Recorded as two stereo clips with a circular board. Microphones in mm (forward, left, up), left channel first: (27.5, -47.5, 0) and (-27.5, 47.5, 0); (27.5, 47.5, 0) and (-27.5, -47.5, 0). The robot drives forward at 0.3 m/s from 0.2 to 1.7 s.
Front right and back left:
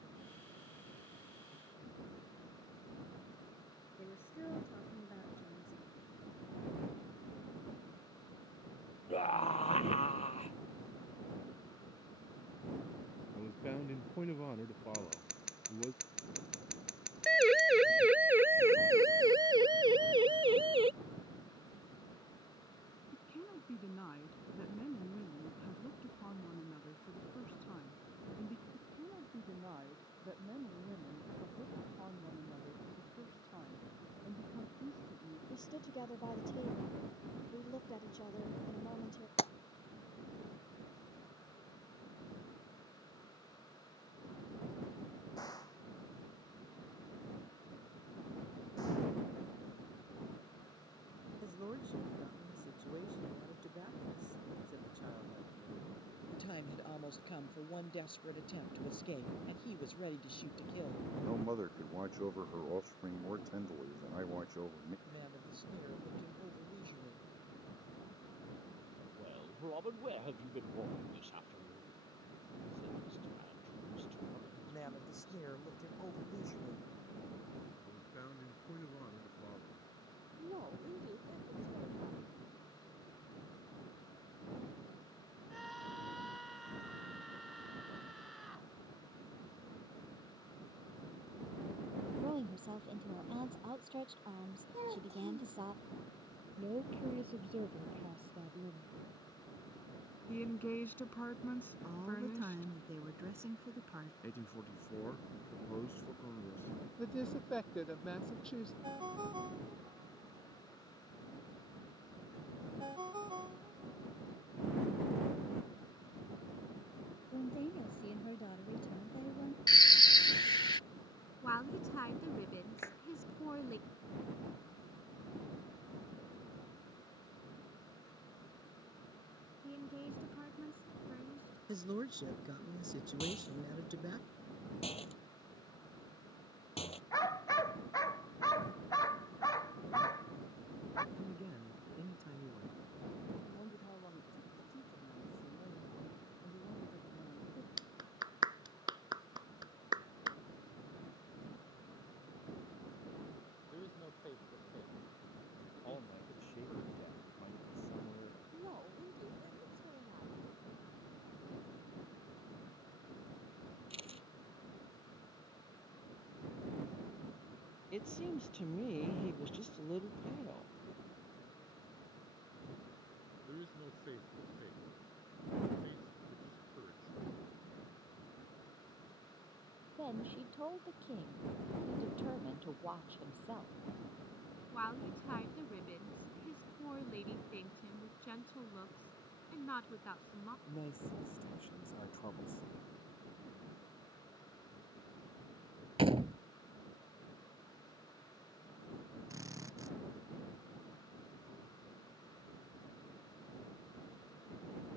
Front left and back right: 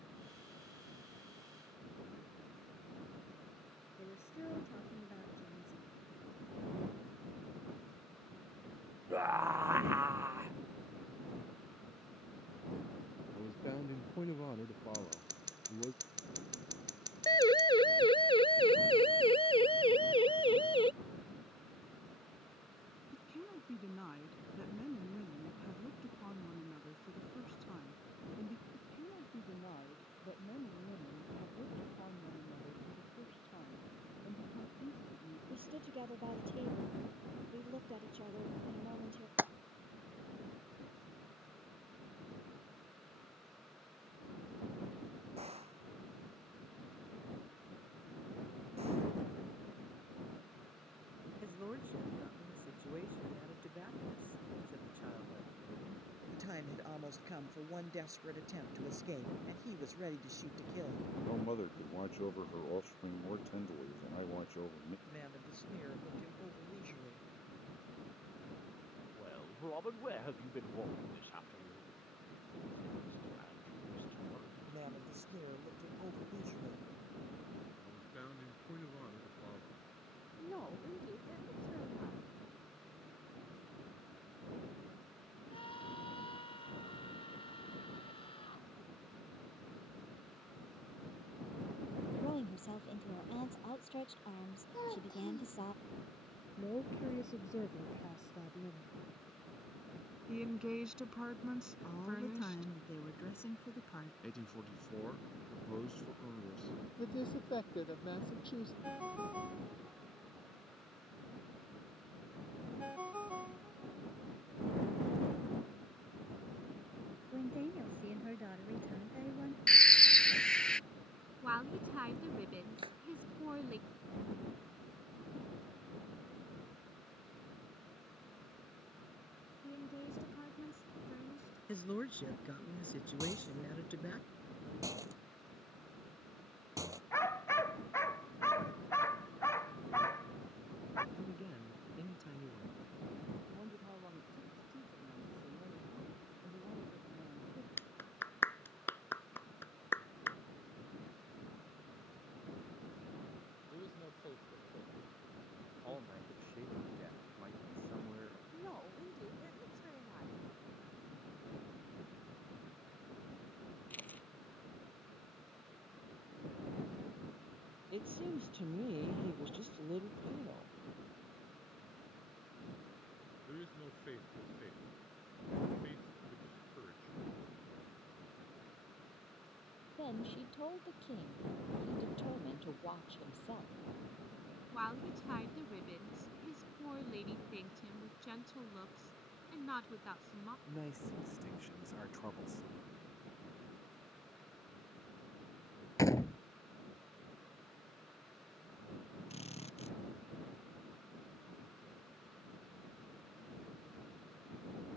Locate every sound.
4.0 s a woman speaking: 5° left
9.1 s a scream: 55° right
13.3 s a man speaking: 10° left
14.9 s scissors: 160° right
17.3 s a siren: 20° left; by 20.9 s 95° left
23.1 s a woman speaking: 30° right
28.7 s a woman speaking: 65° left
35.5 s a woman speaking: 105° right
39.4 s tapping: 50° right
45.4 s a gunshot: 110° right
51.4 s a man speaking: 170° left
56.3 s a man speaking: 70° right
61.2 s a man speaking: 70° left
65.1 s a man speaking: 135° left
69.2 s a man speaking: 135° left
74.7 s a man speaking: 120° right
77.8 s a man speaking: 20° right
80.4 s a woman speaking: 140° left
85.5 s a scream: 30° left
92.2 s a woman speaking: 80° left
94.7 s a child speaking: 105° left
96.6 s a woman speaking: 115° left
100.3 s a woman speaking: 50° right
101.8 s a woman speaking: 95° left
104.2 s a man speaking: 20° right
107.0 s a woman speaking: 25° left
108.8 s a ringtone: 165° left
117.3 s a woman speaking: 50° right
119.7 s a bird: 20° right
121.4 s a woman speaking: 65° right
122.8 s a clap: 120° right
129.6 s a woman speaking: 70° left
131.7 s a man speaking: 130° left
133.2 s a rattle: 65° right
137.1 s a dog barking: 5° right
141.2 s a man speaking: 150° left
143.5 s a woman speaking: 75° right
147.8 s a clap: 120° left
153.7 s a man speaking: 15° left
155.8 s a man speaking: 50° right
158.5 s a woman speaking: 145° left
163.9 s a camera shutter: 135° left
167.9 s a woman speaking: 140° right
173.4 s a man speaking: 130° left
180.0 s a woman speaking: 45° left
184.7 s a woman speaking: 30° right
190.7 s a man speaking: 30° right
196.0 s a door slam: 115° left
199.3 s a drill: 60° left